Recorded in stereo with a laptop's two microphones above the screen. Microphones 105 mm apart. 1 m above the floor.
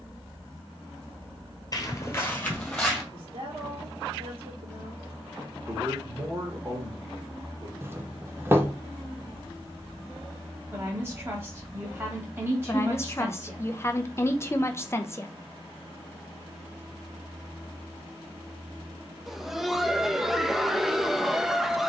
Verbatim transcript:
Is that all? The word board only. But I mistrust you haven't any too but much I mistrust sense yet. You haven't any too much sense yet.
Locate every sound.
1.7 s footsteps: 35° left (ahead or behind), 1.3 m; by 3.0 s 5° left (ahead or behind), 2 m
3.1 s a woman speaking: 60° right (ahead or behind), 2 m
5.7 s a man speaking: 30° right (ahead or behind), 1.9 m
7.8 s a doorbell: 25° right (ahead or behind), 0.8 m
10.7 s a woman speaking: 25° right (ahead or behind), 1.7 m
12.7 s a woman speaking: 25° left (ahead or behind), 0.6 m
19.3 s laughter: 5° right (ahead or behind), 0.8 m